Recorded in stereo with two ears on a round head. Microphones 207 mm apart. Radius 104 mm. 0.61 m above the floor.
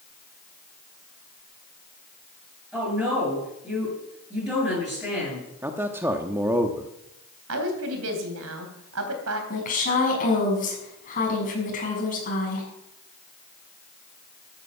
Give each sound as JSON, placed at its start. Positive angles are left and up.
{"t": 2.7, "sound": "a woman speaking", "side_deg": -5, "distance_m": 9.5}
{"t": 5.6, "sound": "a man speaking", "side_deg": -10, "distance_m": 0.9}
{"t": 7.5, "sound": "a woman speaking", "side_deg": -75, "distance_m": 3.5}
{"t": 9.5, "sound": "a woman speaking", "side_deg": 40, "distance_m": 6.0}